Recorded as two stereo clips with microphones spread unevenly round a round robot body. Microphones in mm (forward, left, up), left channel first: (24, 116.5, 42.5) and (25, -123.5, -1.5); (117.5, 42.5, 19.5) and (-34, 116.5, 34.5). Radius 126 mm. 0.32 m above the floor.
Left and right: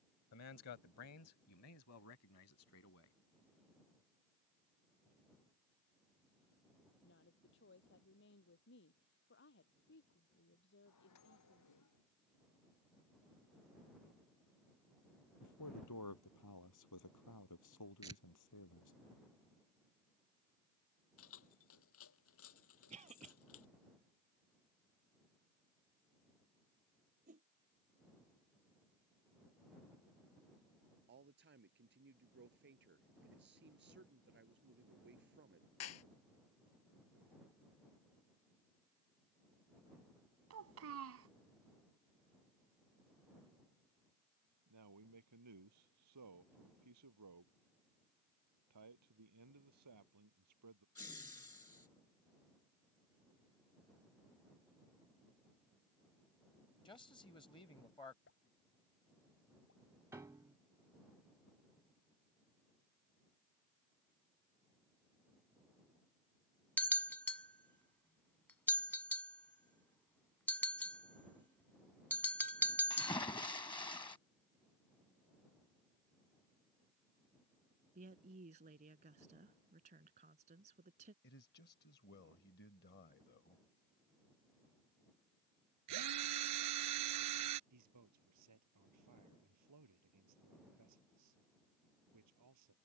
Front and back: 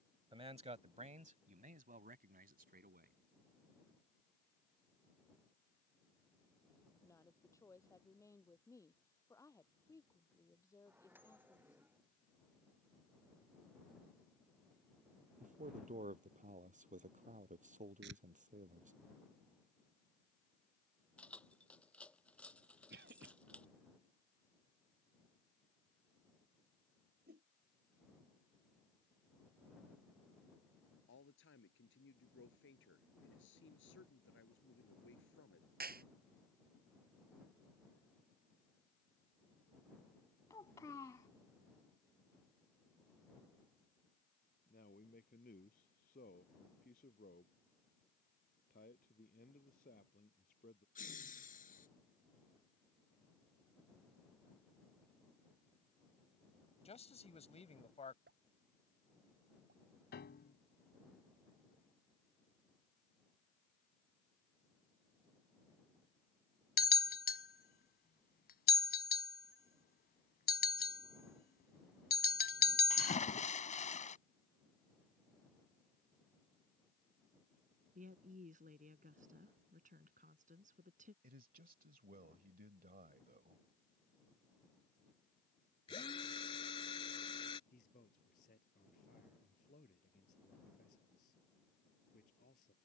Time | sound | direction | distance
0.3 | a man speaking | 100° left | ?
7.0 | a woman speaking | 45° left | ?
10.9 | a microwave | 75° left | ?
15.4 | a man speaking | 110° left | ?
18.0 | tearing paper | 165° right | ?
21.2 | keys jangling | 55° left | ?
22.9 | a cough | 155° right | ?
27.3 | a whoosh | 150° right | ?
31.1 | a man speaking | 45° right | ?
35.8 | a clap | 125° left | ?
40.5 | a child speaking | 100° right | ?
44.7 | a man speaking | 85° right | ?
51.0 | laughter | 10° left | ?
56.9 | a man speaking | 15° left | ?
58.3 | a pop | 135° left | ?
60.1 | a piano | 15° right | ?
66.8 | a bell | 5° left | ?
72.9 | a splash | 15° left | ?
78.0 | a woman speaking | 150° right | ?
81.2 | a man speaking | 140° left | ?
85.9 | a drill | 95° right | ?
87.7 | a man speaking | 80° right | ?